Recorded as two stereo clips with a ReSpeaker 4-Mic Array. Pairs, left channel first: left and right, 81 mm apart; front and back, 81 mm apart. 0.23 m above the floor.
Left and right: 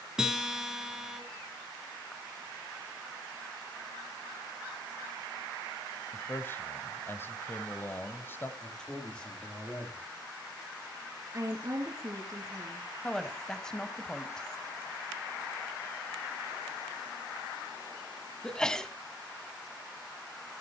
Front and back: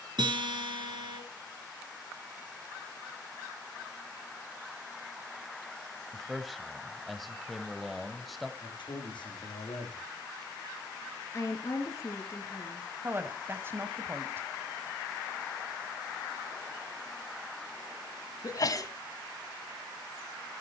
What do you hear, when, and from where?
0.2 s a guitar: 170° right, 3.5 m
6.1 s a man speaking: 90° left, 1.0 m
8.6 s a man speaking: 10° left, 5 m
11.3 s a woman speaking: 50° right, 5 m
13.0 s a woman speaking: 160° left, 1.1 m
18.4 s a sneeze: 10° left, 1.6 m